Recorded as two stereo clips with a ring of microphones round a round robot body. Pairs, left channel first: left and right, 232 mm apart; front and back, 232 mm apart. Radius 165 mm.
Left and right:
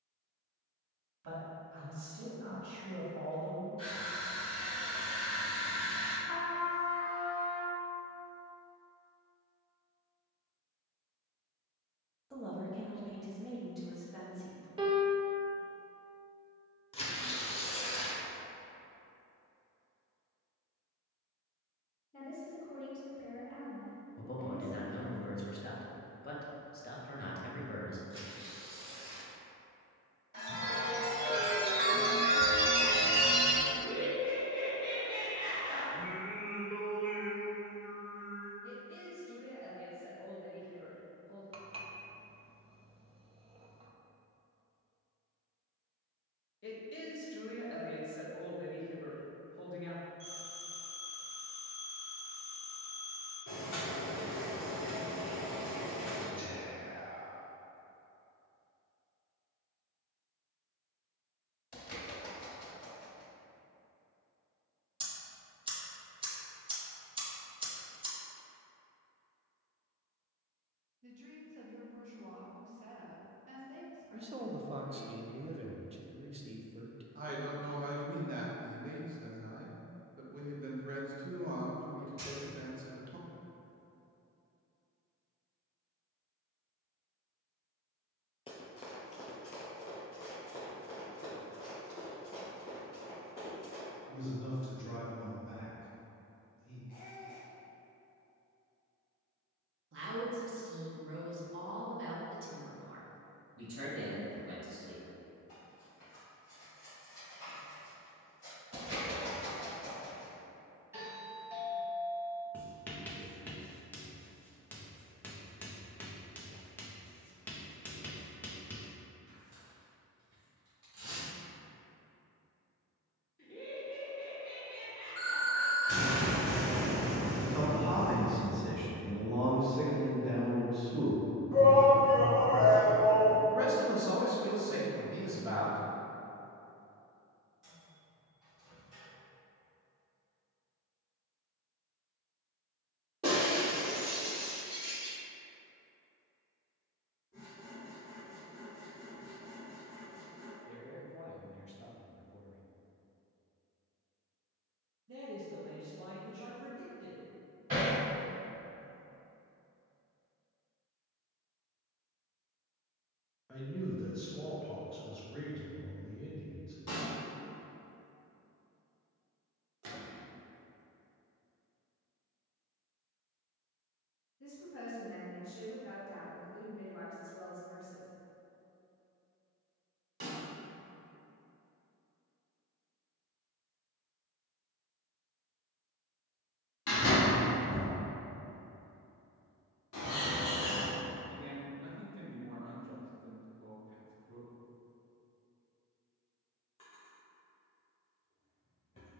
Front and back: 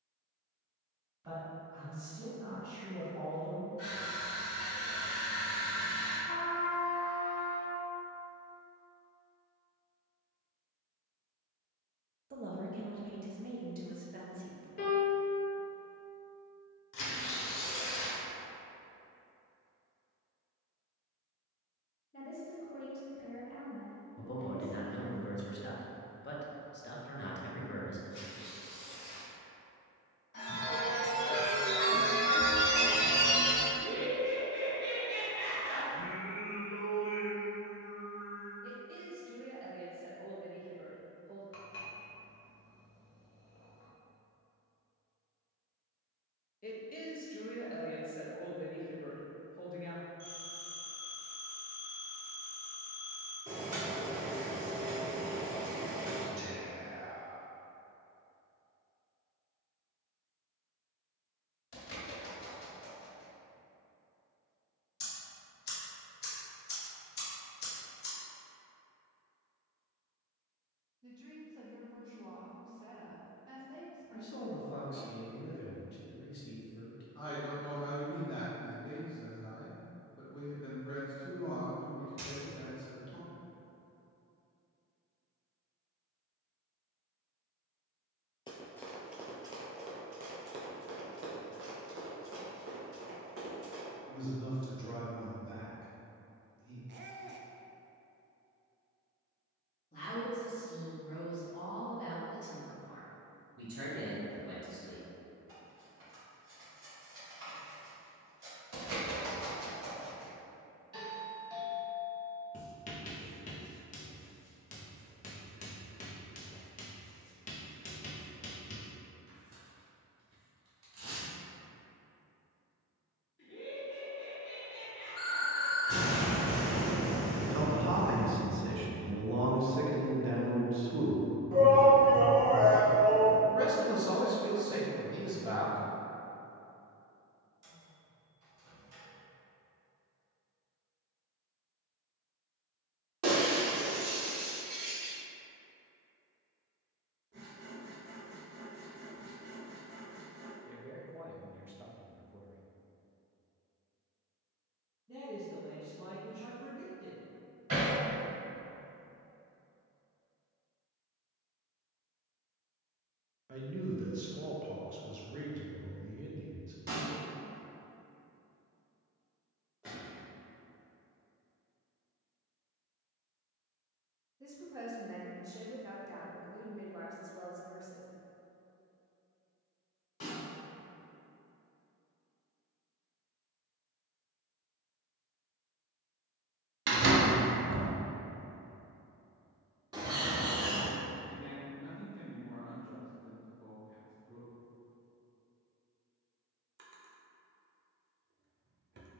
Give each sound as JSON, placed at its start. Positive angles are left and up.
{"t": 1.2, "sound": "a man speaking", "azimuth_deg": -105, "distance_m": 1.3}
{"t": 3.8, "sound": "crushing", "azimuth_deg": 20, "distance_m": 1.4}
{"t": 6.3, "sound": "a trumpet", "azimuth_deg": 60, "distance_m": 0.6}
{"t": 12.3, "sound": "a woman speaking", "azimuth_deg": 180, "distance_m": 0.7}
{"t": 14.8, "sound": "a piano", "azimuth_deg": -30, "distance_m": 0.7}
{"t": 16.9, "sound": "tearing paper", "azimuth_deg": 25, "distance_m": 0.8}
{"t": 22.1, "sound": "a woman speaking", "azimuth_deg": 40, "distance_m": 1.6}
{"t": 24.2, "sound": "a man speaking", "azimuth_deg": 40, "distance_m": 0.9}
{"t": 28.1, "sound": "tearing paper", "azimuth_deg": -30, "distance_m": 1.2}
{"t": 30.3, "sound": "a chime", "azimuth_deg": -45, "distance_m": 1.8}
{"t": 33.7, "sound": "laughter", "azimuth_deg": -155, "distance_m": 0.8}
{"t": 35.9, "sound": "singing", "azimuth_deg": 5, "distance_m": 0.7}
{"t": 38.6, "sound": "a woman speaking", "azimuth_deg": 130, "distance_m": 0.8}
{"t": 41.5, "sound": "dishes clattering", "azimuth_deg": -25, "distance_m": 0.5}
{"t": 46.6, "sound": "a woman speaking", "azimuth_deg": 55, "distance_m": 1.1}
{"t": 50.2, "sound": "a phone ringing", "azimuth_deg": -135, "distance_m": 1.1}
{"t": 53.5, "sound": "boiling", "azimuth_deg": 125, "distance_m": 1.9}
{"t": 56.4, "sound": "whispering", "azimuth_deg": -160, "distance_m": 1.4}
{"t": 61.7, "sound": "a bird", "azimuth_deg": 35, "distance_m": 2.0}
{"t": 65.0, "sound": "ticking", "azimuth_deg": -30, "distance_m": 0.8}
{"t": 71.0, "sound": "a woman speaking", "azimuth_deg": -120, "distance_m": 0.5}
{"t": 74.1, "sound": "a man speaking", "azimuth_deg": -30, "distance_m": 0.6}
{"t": 77.2, "sound": "a man speaking", "azimuth_deg": -60, "distance_m": 0.7}
{"t": 82.2, "sound": "a dropped coin", "azimuth_deg": -155, "distance_m": 1.0}
{"t": 88.5, "sound": "running footsteps", "azimuth_deg": 50, "distance_m": 0.8}
{"t": 94.1, "sound": "a man speaking", "azimuth_deg": 115, "distance_m": 1.6}
{"t": 96.9, "sound": "a squeak", "azimuth_deg": 145, "distance_m": 0.5}
{"t": 99.9, "sound": "a woman speaking", "azimuth_deg": -65, "distance_m": 1.1}
{"t": 103.6, "sound": "a man speaking", "azimuth_deg": -130, "distance_m": 1.4}
{"t": 105.5, "sound": "cutlery clinking", "azimuth_deg": 150, "distance_m": 2.0}
{"t": 108.7, "sound": "a bird", "azimuth_deg": -160, "distance_m": 2.0}
{"t": 110.9, "sound": "a doorbell", "azimuth_deg": -150, "distance_m": 1.3}
{"t": 112.5, "sound": "writing", "azimuth_deg": 15, "distance_m": 0.7}
{"t": 119.3, "sound": "tearing paper", "azimuth_deg": -140, "distance_m": 0.7}
{"t": 123.4, "sound": "laughter", "azimuth_deg": 40, "distance_m": 1.6}
{"t": 125.2, "sound": "an explosion", "azimuth_deg": -60, "distance_m": 1.6}
{"t": 127.4, "sound": "a man speaking", "azimuth_deg": 180, "distance_m": 0.7}
{"t": 131.5, "sound": "a shout", "azimuth_deg": 155, "distance_m": 0.9}
{"t": 133.5, "sound": "a man speaking", "azimuth_deg": -145, "distance_m": 0.6}
{"t": 137.6, "sound": "a microwave", "azimuth_deg": 180, "distance_m": 1.4}
{"t": 143.2, "sound": "breaking glass", "azimuth_deg": -165, "distance_m": 1.2}
{"t": 147.3, "sound": "sawing", "azimuth_deg": 145, "distance_m": 1.0}
{"t": 150.7, "sound": "a man speaking", "azimuth_deg": 110, "distance_m": 0.7}
{"t": 155.1, "sound": "a man speaking", "azimuth_deg": -105, "distance_m": 0.8}
{"t": 157.7, "sound": "hammering", "azimuth_deg": -150, "distance_m": 1.8}
{"t": 163.5, "sound": "a man speaking", "azimuth_deg": 175, "distance_m": 0.6}
{"t": 166.9, "sound": "a snare drum", "azimuth_deg": 135, "distance_m": 1.9}
{"t": 169.8, "sound": "a gunshot", "azimuth_deg": -95, "distance_m": 0.7}
{"t": 174.4, "sound": "a woman speaking", "azimuth_deg": 105, "distance_m": 1.0}
{"t": 180.2, "sound": "a snare drum", "azimuth_deg": -45, "distance_m": 2.0}
{"t": 186.9, "sound": "a door slam", "azimuth_deg": 140, "distance_m": 0.7}
{"t": 189.9, "sound": "a bird", "azimuth_deg": 105, "distance_m": 1.1}
{"t": 191.3, "sound": "a man speaking", "azimuth_deg": -95, "distance_m": 0.9}
{"t": 196.8, "sound": "a drawer", "azimuth_deg": 150, "distance_m": 0.6}